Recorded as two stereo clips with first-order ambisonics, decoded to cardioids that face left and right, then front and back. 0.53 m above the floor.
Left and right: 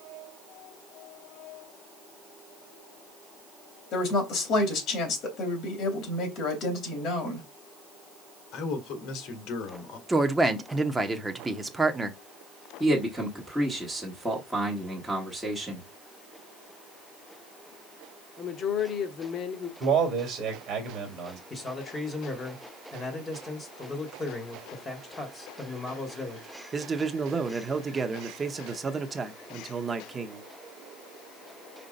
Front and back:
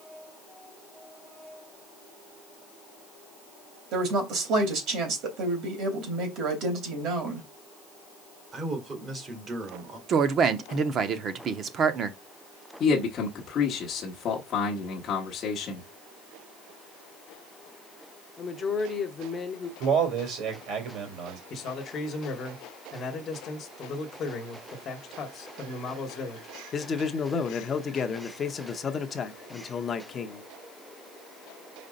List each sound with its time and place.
3.9 s a woman speaking: 140° left, 3 m
8.5 s a man speaking: 115° left, 1.8 m
10.1 s a woman speaking: 165° right, 0.8 m
12.8 s a man speaking: 5° right, 1.2 m
18.4 s a woman speaking: 60° left, 1.1 m
19.8 s a man speaking: 145° right, 2.5 m
21.5 s a man speaking: 30° left, 1.4 m
26.7 s a man speaking: 40° right, 0.7 m